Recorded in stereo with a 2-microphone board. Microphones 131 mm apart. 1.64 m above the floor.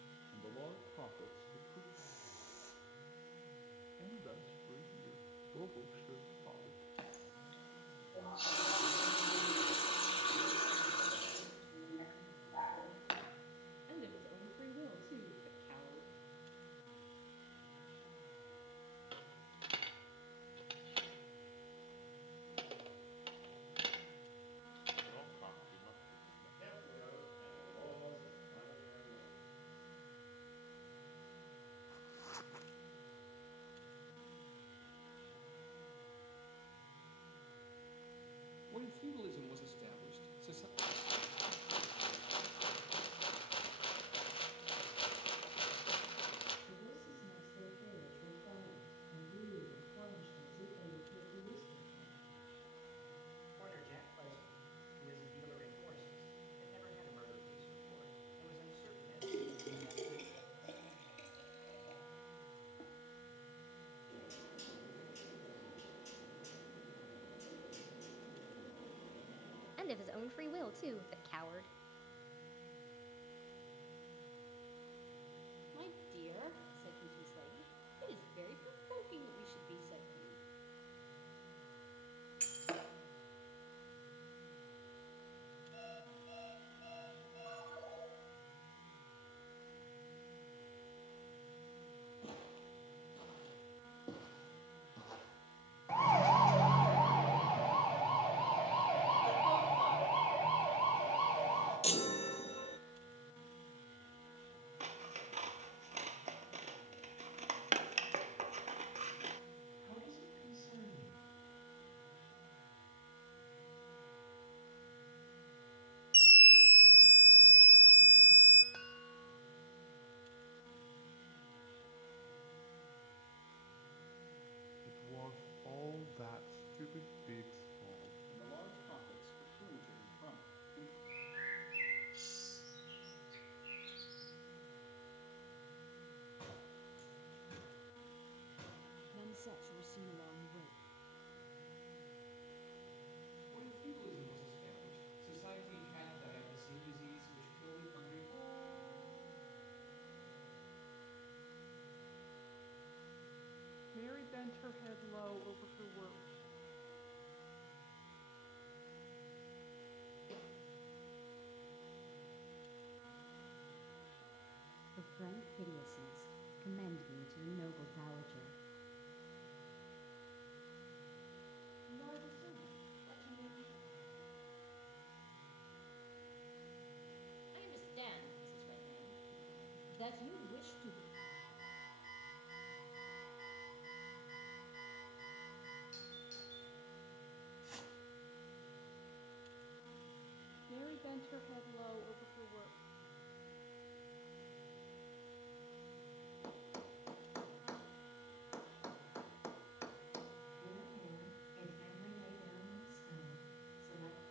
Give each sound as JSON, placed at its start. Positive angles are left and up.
{"t": 0.3, "sound": "a man speaking", "side_deg": 45, "distance_m": 1.3}
{"t": 1.9, "sound": "a hiss", "side_deg": 20, "distance_m": 2.0}
{"t": 4.0, "sound": "a man speaking", "side_deg": -10, "distance_m": 1.3}
{"t": 7.0, "sound": "a running tap", "side_deg": 45, "distance_m": 1.8}
{"t": 13.9, "sound": "a woman speaking", "side_deg": -75, "distance_m": 2.5}
{"t": 19.1, "sound": "a dropped coin", "side_deg": -40, "distance_m": 1.2}
{"t": 25.1, "sound": "a man speaking", "side_deg": 65, "distance_m": 1.5}
{"t": 26.6, "sound": "a man speaking", "side_deg": 75, "distance_m": 8.5}
{"t": 31.9, "sound": "a zipper", "side_deg": 20, "distance_m": 0.6}
{"t": 38.7, "sound": "a man speaking", "side_deg": -45, "distance_m": 2.0}
{"t": 40.8, "sound": "a rattle", "side_deg": 40, "distance_m": 1.2}
{"t": 46.7, "sound": "a woman speaking", "side_deg": 65, "distance_m": 8.5}
{"t": 53.5, "sound": "a man speaking", "side_deg": 0, "distance_m": 5.0}
{"t": 59.2, "sound": "a splash", "side_deg": 70, "distance_m": 2.5}
{"t": 64.1, "sound": "knocking", "side_deg": 60, "distance_m": 9.5}
{"t": 69.8, "sound": "a woman speaking", "side_deg": 0, "distance_m": 0.8}
{"t": 75.7, "sound": "a woman speaking", "side_deg": -45, "distance_m": 1.5}
{"t": 82.4, "sound": "breaking glass", "side_deg": 10, "distance_m": 2.0}
{"t": 85.7, "sound": "an alarm clock", "side_deg": 75, "distance_m": 4.0}
{"t": 87.5, "sound": "a ringtone", "side_deg": 45, "distance_m": 1.9}
{"t": 92.2, "sound": "footsteps", "side_deg": 45, "distance_m": 3.0}
{"t": 95.9, "sound": "a siren", "side_deg": 20, "distance_m": 2.0}
{"t": 101.8, "sound": "a chime", "side_deg": 50, "distance_m": 0.7}
{"t": 104.8, "sound": "scissors", "side_deg": -60, "distance_m": 0.6}
{"t": 109.8, "sound": "a man speaking", "side_deg": 80, "distance_m": 7.0}
{"t": 116.1, "sound": "a scream", "side_deg": -15, "distance_m": 0.6}
{"t": 118.7, "sound": "a chime", "side_deg": 5, "distance_m": 1.0}
{"t": 124.8, "sound": "a man speaking", "side_deg": 20, "distance_m": 1.3}
{"t": 128.3, "sound": "a man speaking", "side_deg": 45, "distance_m": 3.0}
{"t": 131.1, "sound": "a bird", "side_deg": -25, "distance_m": 3.0}
{"t": 136.4, "sound": "a door slam", "side_deg": 40, "distance_m": 7.0}
{"t": 139.1, "sound": "a woman speaking", "side_deg": -45, "distance_m": 0.7}
{"t": 143.5, "sound": "a man speaking", "side_deg": 85, "distance_m": 8.0}
{"t": 148.3, "sound": "a guitar", "side_deg": 75, "distance_m": 8.0}
{"t": 153.9, "sound": "a woman speaking", "side_deg": 10, "distance_m": 1.3}
{"t": 160.3, "sound": "a snare drum", "side_deg": 75, "distance_m": 7.5}
{"t": 165.0, "sound": "a woman speaking", "side_deg": 0, "distance_m": 1.0}
{"t": 171.9, "sound": "a woman speaking", "side_deg": -15, "distance_m": 2.5}
{"t": 177.5, "sound": "a woman speaking", "side_deg": 50, "distance_m": 2.0}
{"t": 181.1, "sound": "an alarm clock", "side_deg": 85, "distance_m": 9.0}
{"t": 185.9, "sound": "a doorbell", "side_deg": 90, "distance_m": 6.5}
{"t": 187.6, "sound": "a whoosh", "side_deg": -5, "distance_m": 2.5}
{"t": 190.7, "sound": "a woman speaking", "side_deg": 40, "distance_m": 1.0}
{"t": 196.4, "sound": "a thud", "side_deg": 20, "distance_m": 0.9}
{"t": 200.6, "sound": "a woman speaking", "side_deg": 70, "distance_m": 6.5}